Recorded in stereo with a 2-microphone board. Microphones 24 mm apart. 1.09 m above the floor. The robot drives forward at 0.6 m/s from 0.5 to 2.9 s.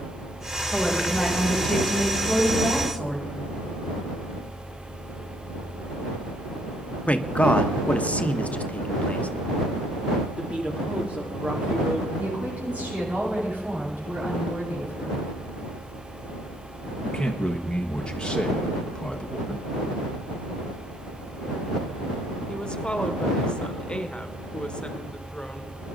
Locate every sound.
0.7 s a woman speaking: centre (ahead or behind), 3 m
7.1 s a man speaking: 60° left (ahead or behind), 1.0 m
10.4 s a woman speaking: 50° right (ahead or behind), 2.5 m
12.2 s a woman speaking: 75° right (ahead or behind), 8.5 m
17.0 s a man speaking: 25° left (ahead or behind), 1.1 m
22.5 s a woman speaking: 40° left (ahead or behind), 1.2 m